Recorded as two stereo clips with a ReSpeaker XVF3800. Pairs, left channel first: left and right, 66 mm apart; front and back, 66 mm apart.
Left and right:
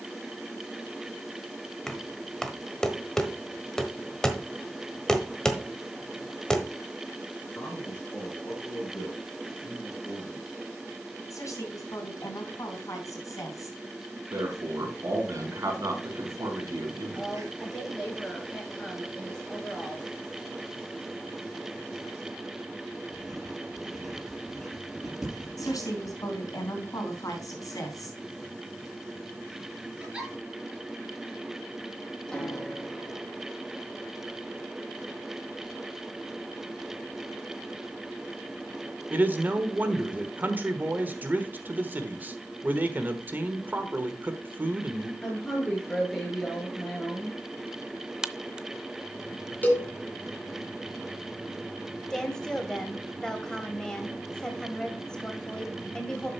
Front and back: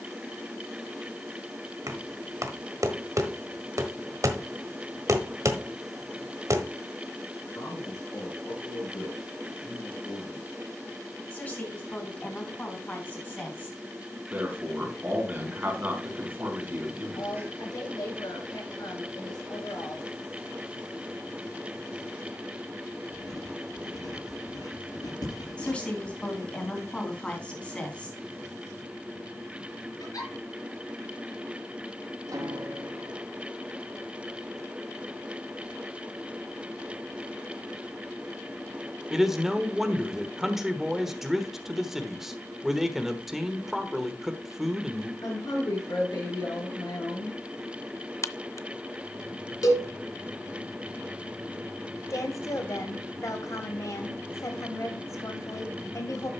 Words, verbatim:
Ever qualified success. Therefore, all men have not the conformity of youth. Well, a day later can't come in his overalls. Cersei was voted ever qualified success. It is no wonder that country boys drift to the cities, where they can obtain properly cooked food and... I'm hungry for a baby all of my own. Stand still then, thou common man, said Henrik scornfully, and behold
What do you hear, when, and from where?
1.9 s knocking: 170° left, 1.2 m
7.4 s a man speaking: 35° left, 6.5 m
11.3 s a woman speaking: 60° left, 4 m
14.3 s a man speaking: 120° right, 4 m
17.1 s a woman speaking: 5° left, 6 m
23.1 s writing: 5° right, 5 m
25.6 s a woman speaking: 75° left, 3.5 m
30.0 s a giggle: 10° right, 5 m
32.3 s a piano: 170° left, 3.5 m
39.1 s a man speaking: 100° right, 1.2 m
45.2 s a woman speaking: 5° left, 6.5 m
48.2 s a crack: 15° right, 0.5 m
49.6 s a cowbell: 25° left, 2.5 m
52.1 s a woman speaking: 10° left, 2 m